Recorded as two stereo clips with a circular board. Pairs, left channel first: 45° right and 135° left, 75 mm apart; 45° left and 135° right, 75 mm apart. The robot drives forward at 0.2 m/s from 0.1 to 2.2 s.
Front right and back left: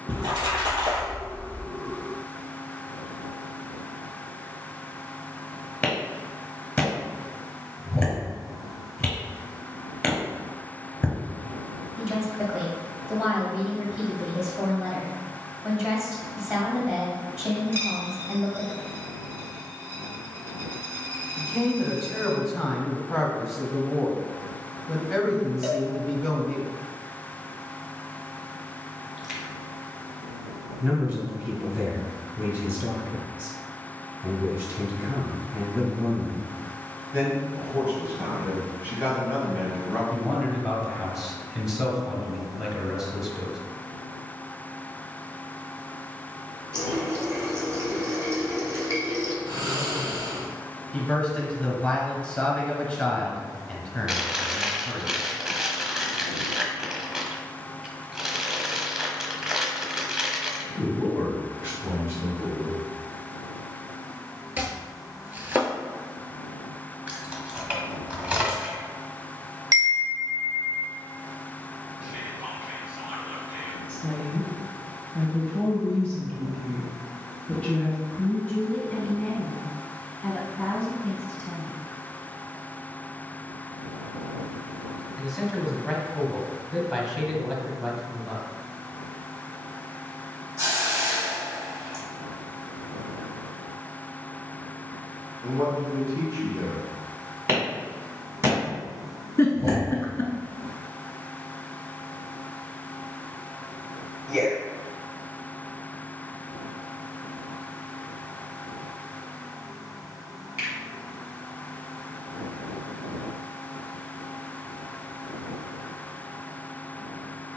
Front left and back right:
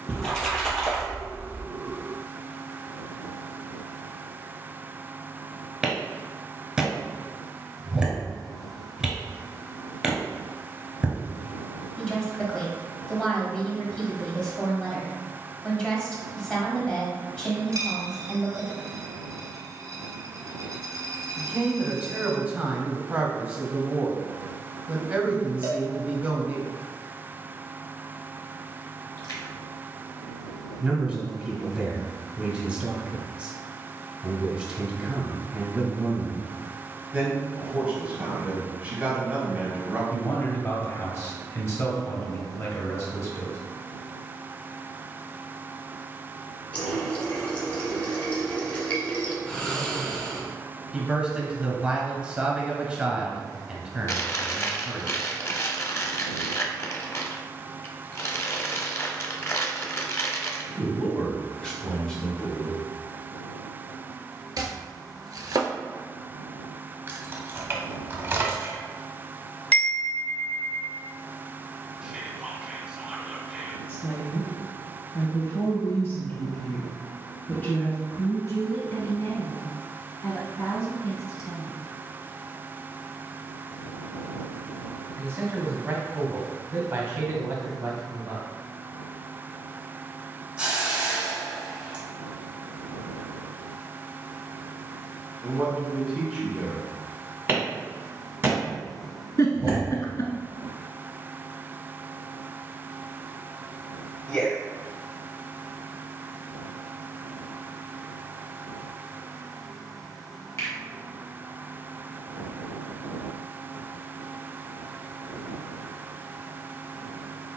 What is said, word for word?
He dressed quickly, the while reading repeatedly his foreign letter. When dressed, he sat on the bed, chin in his palms, and looked at the... He came at a terrible time in the progress of the war, when everything seemed to be going in. Numbers of the people there made his documents and wished him to come and live among them. Then a horse was found, and she got another man to rub. He wandered about the house, himself wandering like a restless goat. He burst into the wild sobbing of a child and turned to his courage. Good Lord, exclaims Napoleon. Sire, I have no reason to be here, but you have proved... Julie and Mary have a thousand things to tell you. In the center was a bright oval, lit by shaded electric light from above. And what do they teach you there? Yeah.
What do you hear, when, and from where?
0.1 s a splash: 120° left, 1.5 m; by 1.6 s 130° left, 1.7 m
5.8 s a clap: 80° right, 1.1 m
12.0 s a woman speaking: 80° left, 1.6 m
17.7 s a dropped coin: 165° right, 1.2 m
21.4 s a man speaking: 145° right, 1.1 m
25.6 s a cowbell: 155° right, 0.7 m
29.2 s a splash: 55° left, 1.1 m
30.8 s a man speaking: 170° left, 1.2 m
37.1 s a man speaking: 175° left, 1.7 m
40.1 s a man speaking: 55° left, 1.4 m
46.7 s a running tap: 105° left, 1.1 m
49.5 s snoring: 120° left, 1.3 m
50.9 s a man speaking: 90° right, 1.0 m
54.1 s chewing: 60° left, 0.6 m
60.7 s a man speaking: 115° left, 1.7 m
64.6 s chopping: 160° right, 0.7 m
67.1 s keys jangling: 165° right, 0.7 m
69.7 s a chime: 110° left, 0.5 m
72.0 s whispering: 165° left, 1.0 m
73.9 s a woman speaking: 20° left, 1.9 m
78.5 s a woman speaking: 25° left, 1.7 m
85.2 s a man speaking: 140° right, 1.2 m
90.6 s a hiss: 155° left, 1.7 m
95.4 s a man speaking: 150° left, 1.9 m
97.5 s a clap: 175° left, 1.7 m
99.4 s a giggle: 15° left, 1.0 m
104.3 s a man speaking: 50° left, 1.2 m
110.6 s a finger snap: 80° left, 2.0 m